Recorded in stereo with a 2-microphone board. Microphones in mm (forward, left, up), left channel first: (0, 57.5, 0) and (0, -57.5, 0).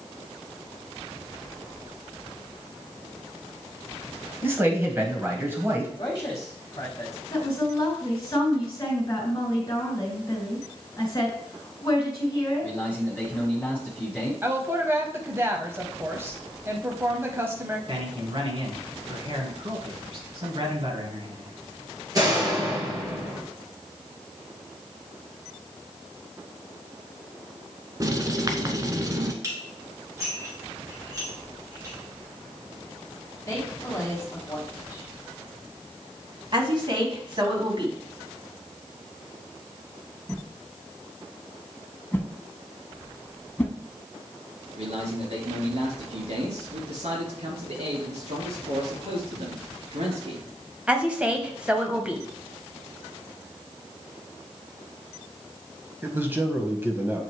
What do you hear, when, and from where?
4.4 s a man speaking: 20° right (ahead or behind), 1.3 m
6.0 s a man speaking: 35° left (ahead or behind), 1.3 m
7.3 s a woman speaking: 35° left (ahead or behind), 3 m
12.6 s a man speaking: 15° left (ahead or behind), 1.5 m
14.4 s a woman speaking: 20° right (ahead or behind), 1.1 m
17.9 s a man speaking: 55° right (ahead or behind), 2 m
22.1 s a door slam: 35° right (ahead or behind), 3 m
28.0 s writing: 30° right (ahead or behind), 0.8 m
29.4 s dishes clattering: 25° right (ahead or behind), 2.5 m
33.5 s a woman speaking: 30° left (ahead or behind), 1.9 m
36.5 s a woman speaking: 45° right (ahead or behind), 2 m
40.3 s a whoosh: 20° left (ahead or behind), 0.9 m
44.8 s a man speaking: 70° right (ahead or behind), 3 m
50.9 s a woman speaking: 10° right (ahead or behind), 1.0 m
56.0 s a man speaking: 20° right (ahead or behind), 1.1 m